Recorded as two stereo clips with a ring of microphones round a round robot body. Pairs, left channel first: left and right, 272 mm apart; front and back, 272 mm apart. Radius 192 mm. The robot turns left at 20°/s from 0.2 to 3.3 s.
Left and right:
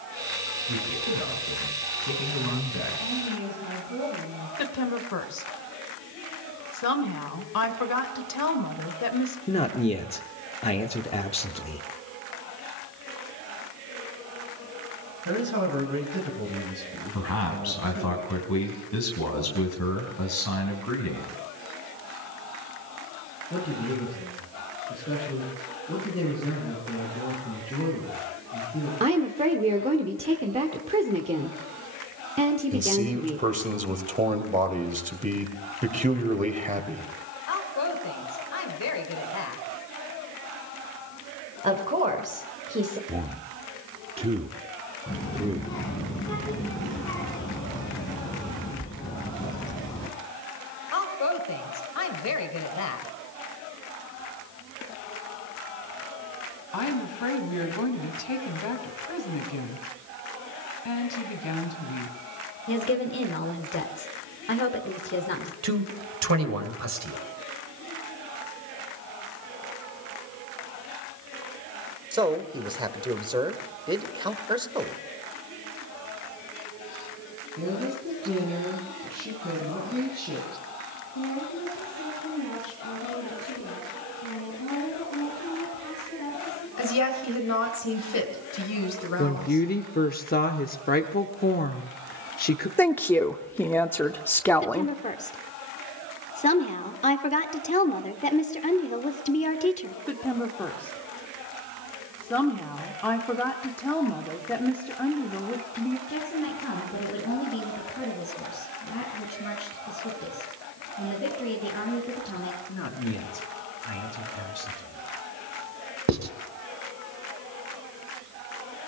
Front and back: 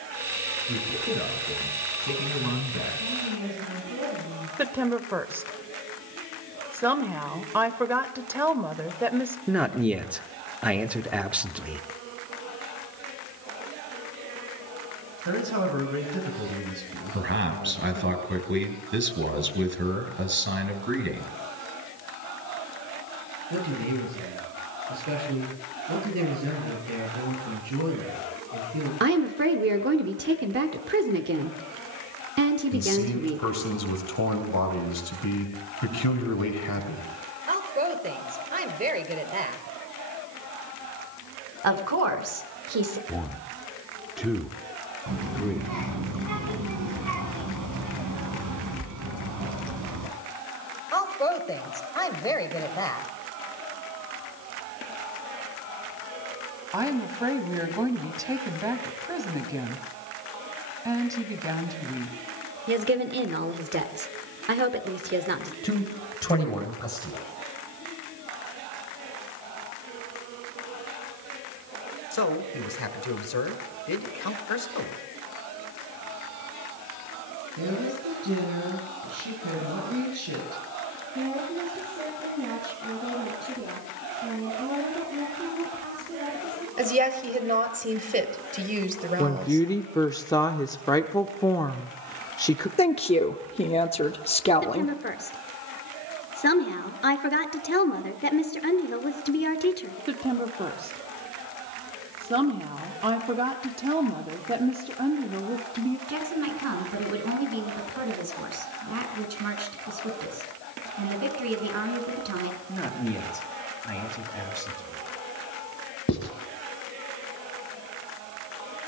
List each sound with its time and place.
0.7 s a man speaking: 105° right, 4.5 m; by 2.9 s 150° right, 4.5 m
3.0 s a woman speaking: 130° right, 7 m; by 4.5 s 135° right, 7 m
4.6 s a woman speaking: 100° left, 1.5 m
9.5 s a man speaking: 105° left, 0.9 m
15.2 s a man speaking: 135° right, 3.5 m
17.1 s a man speaking: 135° left, 3.5 m
23.5 s a man speaking: 165° left, 8 m
29.0 s a woman speaking: 150° right, 0.9 m
32.7 s a man speaking: 30° right, 2.5 m
37.5 s a woman speaking: 125° left, 2 m
41.6 s a woman speaking: 155° right, 1.3 m
43.1 s a man speaking: 95° right, 0.8 m
45.1 s a child speaking: 170° left, 3.5 m
50.9 s a woman speaking: 75° left, 2.5 m
56.7 s a woman speaking: 100° left, 3 m
62.7 s a woman speaking: 140° left, 1.4 m
65.6 s a man speaking: 80° right, 2.5 m
72.1 s a man speaking: 15° right, 1.6 m
77.6 s a woman speaking: 160° right, 7.5 m
81.2 s a woman speaking: 130° left, 7.5 m
86.8 s a woman speaking: 120° left, 2.5 m
89.2 s a woman speaking: 70° left, 0.8 m
92.8 s a woman speaking: 20° left, 0.7 m
94.6 s a woman speaking: 35° left, 1.4 m
100.1 s a woman speaking: 160° left, 1.1 m
106.1 s a woman speaking: 155° left, 4.5 m
112.7 s a man speaking: 80° left, 3.5 m
116.1 s writing: 65° right, 0.9 m